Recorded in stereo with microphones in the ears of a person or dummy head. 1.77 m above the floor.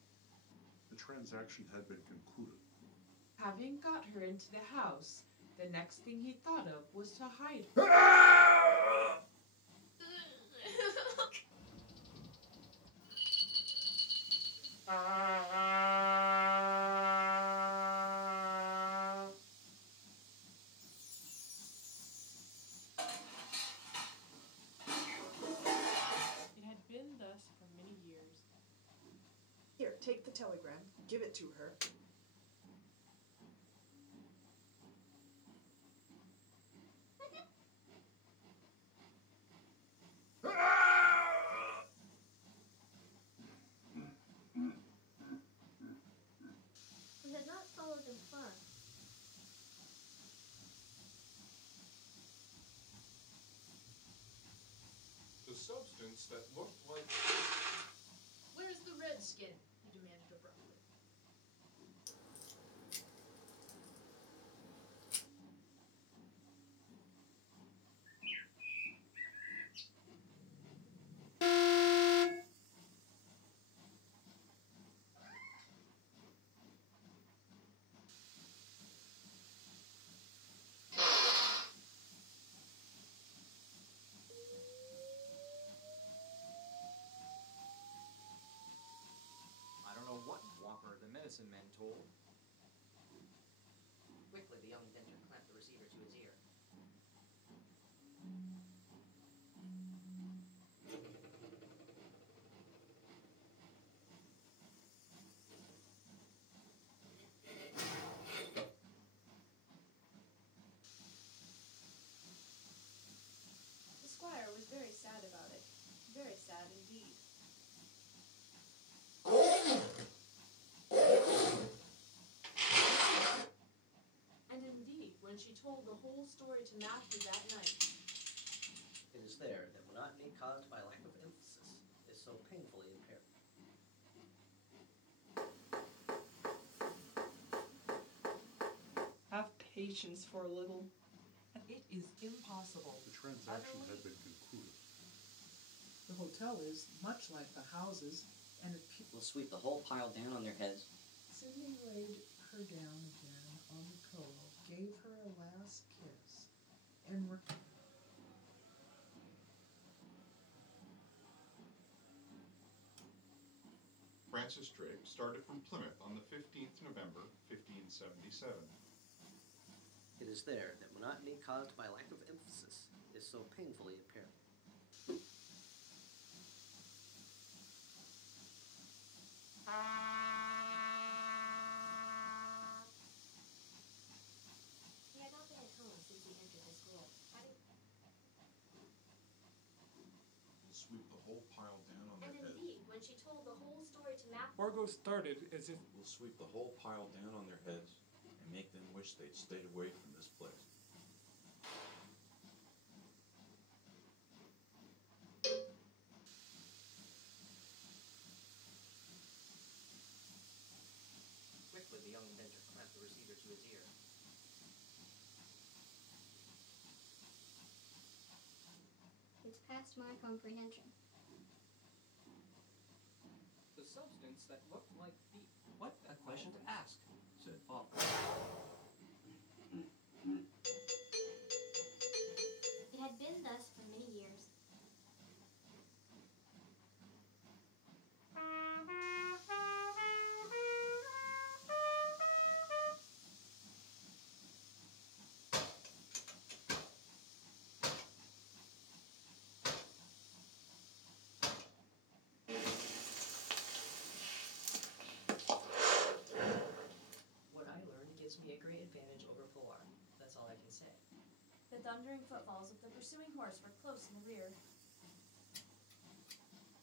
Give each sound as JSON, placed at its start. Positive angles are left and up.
{"t": 0.9, "sound": "a man speaking", "side_deg": 75, "distance_m": 0.8}
{"t": 3.4, "sound": "a woman speaking", "side_deg": 50, "distance_m": 1.0}
{"t": 7.8, "sound": "a scream", "side_deg": 60, "distance_m": 0.9}
{"t": 10.0, "sound": "crying", "side_deg": 45, "distance_m": 0.7}
{"t": 11.5, "sound": "a bird", "side_deg": 30, "distance_m": 0.5}
{"t": 13.0, "sound": "a rattle", "side_deg": 75, "distance_m": 1.6}
{"t": 14.9, "sound": "a trumpet", "side_deg": 35, "distance_m": 1.1}
{"t": 20.8, "sound": "a chime", "side_deg": 75, "distance_m": 1.0}
{"t": 23.0, "sound": "dishes clattering", "side_deg": 15, "distance_m": 1.7}
{"t": 26.6, "sound": "a woman speaking", "side_deg": 45, "distance_m": 0.7}
{"t": 29.8, "sound": "a woman speaking", "side_deg": -80, "distance_m": 0.6}
{"t": 31.8, "sound": "breaking glass", "side_deg": 55, "distance_m": 1.9}
{"t": 37.2, "sound": "a giggle", "side_deg": 20, "distance_m": 1.1}
{"t": 40.4, "sound": "a scream", "side_deg": 20, "distance_m": 1.7}
{"t": 43.4, "sound": "laughter", "side_deg": 55, "distance_m": 0.9}
{"t": 47.2, "sound": "a woman speaking", "side_deg": 20, "distance_m": 1.8}
{"t": 48.6, "sound": "an explosion", "side_deg": 30, "distance_m": 1.6}
{"t": 55.5, "sound": "a man speaking", "side_deg": 35, "distance_m": 1.5}
{"t": 57.0, "sound": "crushing", "side_deg": -10, "distance_m": 0.6}
{"t": 58.5, "sound": "a woman speaking", "side_deg": 70, "distance_m": 1.8}
{"t": 62.1, "sound": "a crack", "side_deg": 65, "distance_m": 0.9}
{"t": 68.1, "sound": "a bird", "side_deg": 30, "distance_m": 0.6}
{"t": 70.0, "sound": "breathing", "side_deg": 25, "distance_m": 0.5}
{"t": 71.4, "sound": "an alarm", "side_deg": 60, "distance_m": 0.8}
{"t": 75.2, "sound": "a cat meowing", "side_deg": 40, "distance_m": 1.8}
{"t": 80.9, "sound": "a drill", "side_deg": -20, "distance_m": 0.5}
{"t": 84.3, "sound": "an explosion", "side_deg": -80, "distance_m": 0.8}
{"t": 89.8, "sound": "a man speaking", "side_deg": -55, "distance_m": 0.5}
{"t": 94.3, "sound": "a man speaking", "side_deg": 30, "distance_m": 1.1}
{"t": 98.2, "sound": "a phone buzzing", "side_deg": 20, "distance_m": 1.8}
{"t": 100.8, "sound": "cutlery clinking", "side_deg": 55, "distance_m": 1.7}
{"t": 107.7, "sound": "a whoosh", "side_deg": 60, "distance_m": 1.4}
{"t": 114.0, "sound": "a woman speaking", "side_deg": 10, "distance_m": 0.9}
{"t": 119.2, "sound": "a zipper", "side_deg": 65, "distance_m": 0.8}
{"t": 122.4, "sound": "crushing", "side_deg": -5, "distance_m": 0.9}
{"t": 124.5, "sound": "a woman speaking", "side_deg": 70, "distance_m": 1.2}
{"t": 126.8, "sound": "typing on a keyboard", "side_deg": 20, "distance_m": 1.7}
{"t": 129.1, "sound": "a man speaking", "side_deg": 30, "distance_m": 1.8}
{"t": 135.4, "sound": "dripping", "side_deg": 15, "distance_m": 1.6}
{"t": 139.3, "sound": "a woman speaking", "side_deg": 0, "distance_m": 0.8}
{"t": 141.7, "sound": "a woman speaking", "side_deg": 5, "distance_m": 1.1}
{"t": 143.1, "sound": "a man speaking", "side_deg": -85, "distance_m": 0.6}
{"t": 146.1, "sound": "a woman speaking", "side_deg": 80, "distance_m": 1.5}
{"t": 149.1, "sound": "a man speaking", "side_deg": 40, "distance_m": 0.8}
{"t": 151.3, "sound": "a woman speaking", "side_deg": 25, "distance_m": 1.1}
{"t": 157.5, "sound": "a microwave", "side_deg": -70, "distance_m": 0.9}
{"t": 164.3, "sound": "a man speaking", "side_deg": 30, "distance_m": 1.3}
{"t": 170.2, "sound": "a man speaking", "side_deg": -60, "distance_m": 0.5}
{"t": 175.1, "sound": "a whoosh", "side_deg": 60, "distance_m": 1.5}
{"t": 179.7, "sound": "a trumpet", "side_deg": 55, "distance_m": 0.6}
{"t": 185.1, "sound": "a woman speaking", "side_deg": 30, "distance_m": 1.2}
{"t": 190.6, "sound": "a man speaking", "side_deg": 85, "distance_m": 1.3}
{"t": 192.2, "sound": "a woman speaking", "side_deg": 35, "distance_m": 1.6}
{"t": 194.6, "sound": "a man speaking", "side_deg": -55, "distance_m": 0.5}
{"t": 195.9, "sound": "a man speaking", "side_deg": 20, "distance_m": 1.0}
{"t": 201.6, "sound": "a gunshot", "side_deg": 25, "distance_m": 2.0}
{"t": 205.4, "sound": "a cowbell", "side_deg": 60, "distance_m": 0.8}
{"t": 211.7, "sound": "a man speaking", "side_deg": 40, "distance_m": 1.3}
{"t": 219.4, "sound": "a woman speaking", "side_deg": 55, "distance_m": 0.9}
{"t": 223.8, "sound": "a man speaking", "side_deg": 45, "distance_m": 1.4}
{"t": 225.8, "sound": "a man speaking", "side_deg": 25, "distance_m": 2.0}
{"t": 227.9, "sound": "a whoosh", "side_deg": 55, "distance_m": 1.9}
{"t": 229.2, "sound": "laughter", "side_deg": 45, "distance_m": 1.7}
{"t": 230.6, "sound": "a doorbell", "side_deg": 65, "distance_m": 1.6}
{"t": 232.9, "sound": "a woman speaking", "side_deg": 65, "distance_m": 1.1}
{"t": 238.3, "sound": "a trumpet", "side_deg": 35, "distance_m": 0.7}
{"t": 245.5, "sound": "a door slam", "side_deg": 55, "distance_m": 1.1}
{"t": 252.5, "sound": "breathing", "side_deg": -35, "distance_m": 0.5}
{"t": 257.5, "sound": "a man speaking", "side_deg": 80, "distance_m": 1.2}
{"t": 261.7, "sound": "a woman speaking", "side_deg": 40, "distance_m": 1.1}
{"t": 265.5, "sound": "scissors", "side_deg": 60, "distance_m": 1.8}